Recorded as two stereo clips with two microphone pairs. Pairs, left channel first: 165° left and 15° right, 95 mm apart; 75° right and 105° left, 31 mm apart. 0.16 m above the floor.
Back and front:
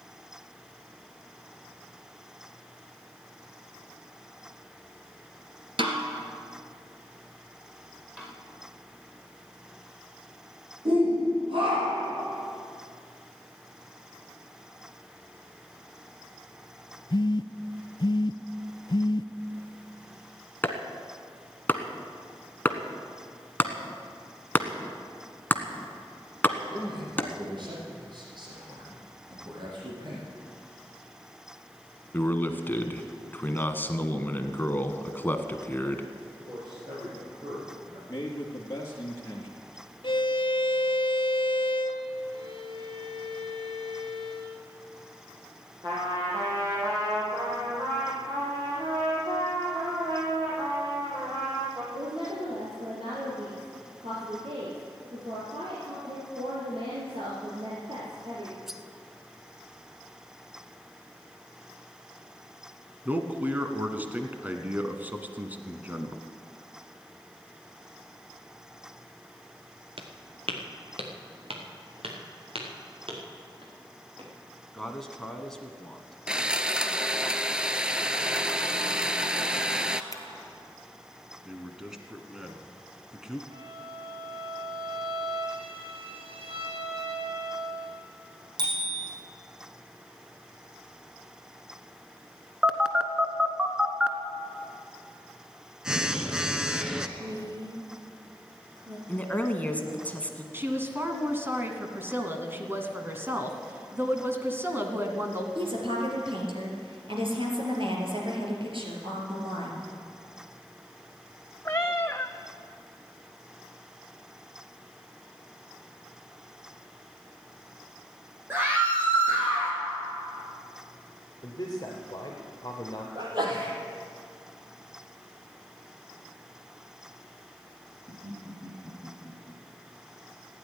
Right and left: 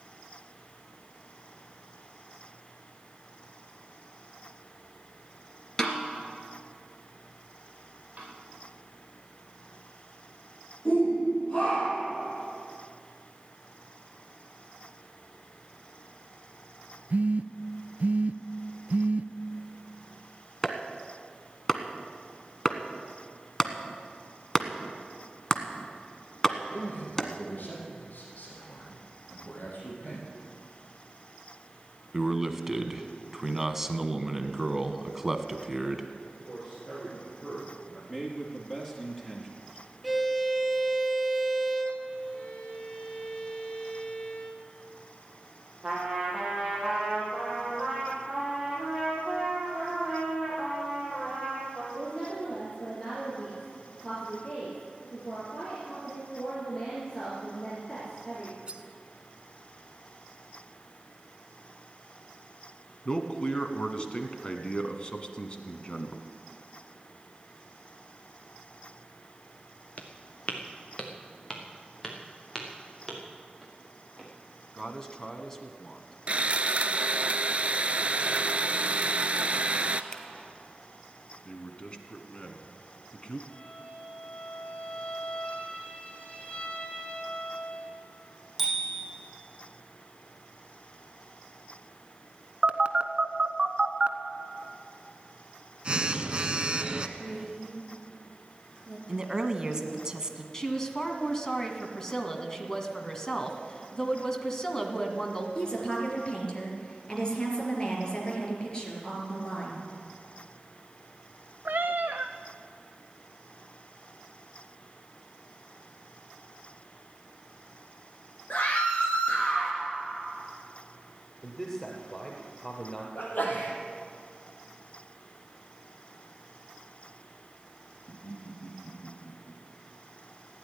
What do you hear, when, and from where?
5.8 s a snare drum: straight ahead, 2 m
8.2 s a snare drum: 65° left, 5 m
10.8 s a shout: 15° right, 5.5 m
17.1 s a phone buzzing: 135° left, 0.5 m
20.6 s chopping: 140° right, 1.1 m
26.7 s a man speaking: 45° right, 6 m
32.1 s a man speaking: 155° left, 1.1 m
36.2 s a man speaking: 30° left, 6 m
38.1 s a man speaking: 140° right, 2.5 m
40.0 s a violin: 165° right, 1.0 m
42.3 s a violin: 40° right, 2.5 m
45.8 s a trumpet: 35° left, 5 m
51.9 s a woman speaking: 10° right, 4 m
58.7 s cutlery clinking: 75° left, 1.0 m
63.0 s a man speaking: 65° right, 1.3 m
70.0 s footsteps: 35° right, 2.5 m; by 74.3 s 10° left, 6.5 m
74.7 s a man speaking: 120° right, 1.3 m
76.3 s sawing: 70° left, 0.6 m
80.1 s scissors: 140° right, 1.0 m
81.5 s a man speaking: 95° right, 1.6 m
83.5 s a violin: 25° right, 2.5 m
88.6 s a bicycle bell: 25° left, 5 m
92.6 s a phone buzzing: 70° left, 0.9 m
97.2 s a woman speaking: 35° left, 3 m
99.1 s a woman speaking: 120° left, 1.4 m
100.5 s a woman speaking: 25° right, 1.7 m
105.5 s a woman speaking: 15° right, 4 m
111.7 s a cat meowing: 105° left, 0.8 m
118.5 s a scream: 80° right, 2 m
121.4 s a man speaking: 150° right, 2.5 m
123.2 s a sneeze: 55° right, 4 m
128.1 s laughter: 80° right, 5 m